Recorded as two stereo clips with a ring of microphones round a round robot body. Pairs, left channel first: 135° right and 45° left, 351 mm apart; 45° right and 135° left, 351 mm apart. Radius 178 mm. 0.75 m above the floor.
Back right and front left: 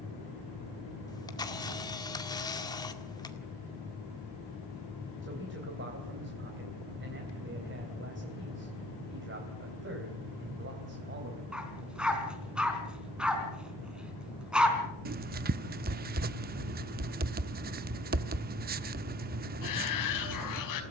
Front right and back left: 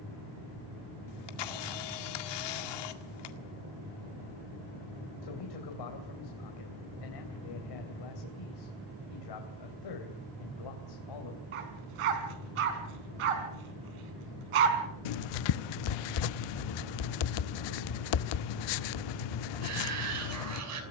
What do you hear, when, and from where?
1.1 s a camera shutter: 55° right, 2.0 m
5.2 s a man speaking: 15° right, 3.5 m
11.5 s a dog barking: 130° left, 3.5 m
15.1 s writing: 25° right, 0.6 m
19.6 s a shout: 175° right, 5.5 m